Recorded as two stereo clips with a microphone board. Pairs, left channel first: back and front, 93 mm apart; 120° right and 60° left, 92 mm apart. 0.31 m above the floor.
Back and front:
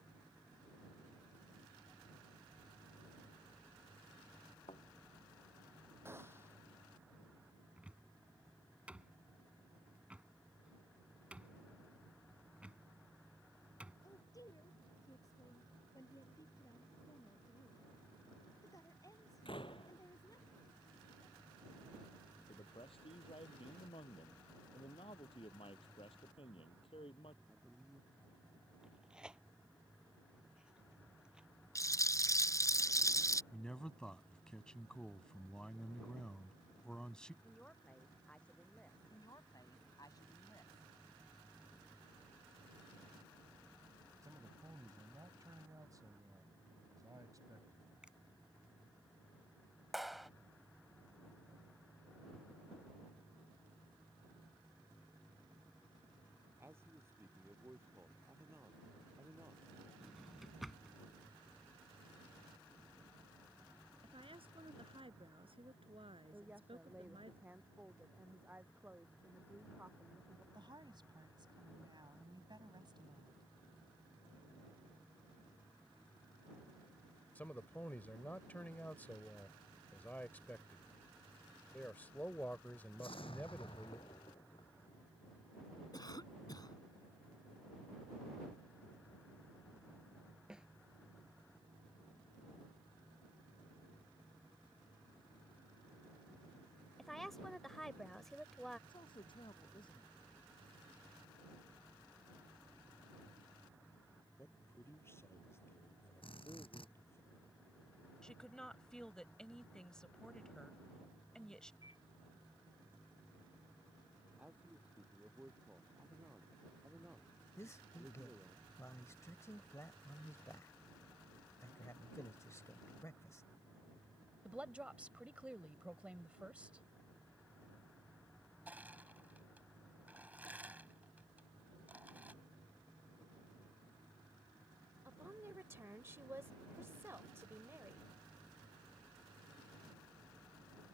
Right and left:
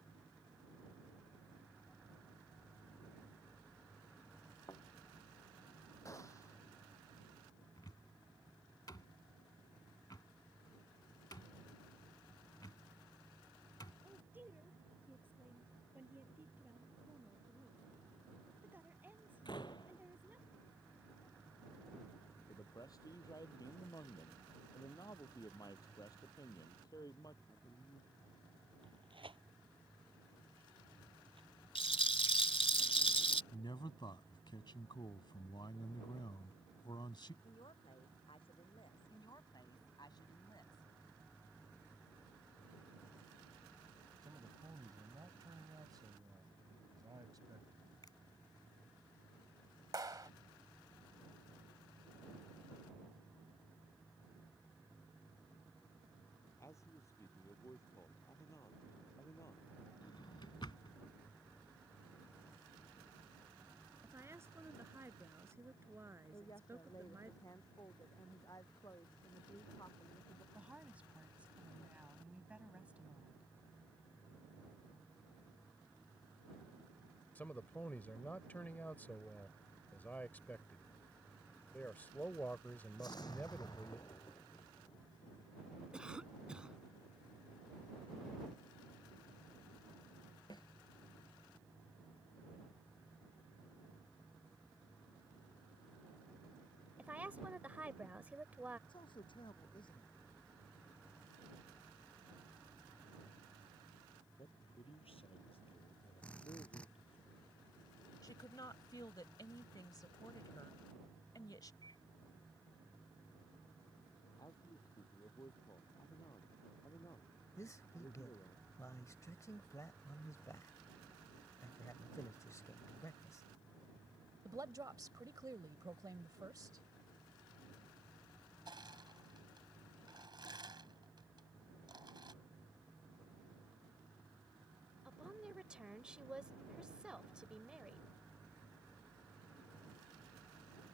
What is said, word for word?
Prestige I had gained among them, and the novelty of my expressed opinion carried much. Never thought of catching cold from lying on the ground or on sheet. In your place, I should enlist. In your place, I should enlist. Some of the ponies are not turning out so well as I expected. As he was speaking, a voice called, Avenant, Avenant. If I asked one of the highbrows, he looked wise and spoke of the might. His hands folded and his eyes closed in the blue coffin with the book. The hardest part's coming now, and we better rest a moment. Some of the ponies are not turning out so well as I expected. They are slow walkers and must inevitably. If I asked one of the highbrows, he looked wise. It's also terrible, isn't it? What pretty sights there. She could not feel that anything supported her, and yet she... As he was speaking, a voice called, Avenant, Avenant. This he did while he's stretching flat on his back after having finished his scanty breakfast. The blood drops pretty clearly proclaim the first. Upon their return, she was herself to be married.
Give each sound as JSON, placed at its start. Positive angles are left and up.
{"t": 4.7, "sound": "a thud", "azimuth_deg": -170}
{"t": 6.0, "sound": "a gunshot", "azimuth_deg": -65}
{"t": 7.8, "sound": "a cupboard door", "azimuth_deg": -75}
{"t": 14.0, "sound": "a woman speaking", "azimuth_deg": 130}
{"t": 19.4, "sound": "a door slam", "azimuth_deg": -155}
{"t": 22.5, "sound": "a man speaking", "azimuth_deg": -170}
{"t": 27.5, "sound": "a man speaking", "azimuth_deg": -85}
{"t": 28.8, "sound": "tearing paper", "azimuth_deg": 80}
{"t": 31.8, "sound": "a rattle", "azimuth_deg": -125}
{"t": 33.5, "sound": "a man speaking", "azimuth_deg": -100}
{"t": 37.4, "sound": "a woman speaking", "azimuth_deg": -105}
{"t": 39.1, "sound": "a woman speaking", "azimuth_deg": -145}
{"t": 44.2, "sound": "a man speaking", "azimuth_deg": 35}
{"t": 48.0, "sound": "a finger snap", "azimuth_deg": -80}
{"t": 49.9, "sound": "a clap", "azimuth_deg": 90}
{"t": 56.6, "sound": "a man speaking", "azimuth_deg": -65}
{"t": 60.0, "sound": "a drawer", "azimuth_deg": -90}
{"t": 64.0, "sound": "a woman speaking", "azimuth_deg": 0}
{"t": 66.3, "sound": "a woman speaking", "azimuth_deg": -70}
{"t": 70.5, "sound": "a woman speaking", "azimuth_deg": -15}
{"t": 77.3, "sound": "a man speaking", "azimuth_deg": -150}
{"t": 83.0, "sound": "an explosion", "azimuth_deg": -165}
{"t": 85.9, "sound": "a cough", "azimuth_deg": 140}
{"t": 90.5, "sound": "a snare drum", "azimuth_deg": -80}
{"t": 97.0, "sound": "a woman speaking", "azimuth_deg": 100}
{"t": 98.9, "sound": "a man speaking", "azimuth_deg": -150}
{"t": 104.4, "sound": "a man speaking", "azimuth_deg": -115}
{"t": 106.2, "sound": "a drill", "azimuth_deg": 160}
{"t": 108.2, "sound": "a woman speaking", "azimuth_deg": -100}
{"t": 111.8, "sound": "a microwave", "azimuth_deg": -165}
{"t": 114.4, "sound": "a man speaking", "azimuth_deg": -75}
{"t": 117.6, "sound": "a man speaking", "azimuth_deg": -145}
{"t": 124.5, "sound": "a woman speaking", "azimuth_deg": 70}
{"t": 128.7, "sound": "crushing", "azimuth_deg": 70}
{"t": 135.1, "sound": "a woman speaking", "azimuth_deg": -5}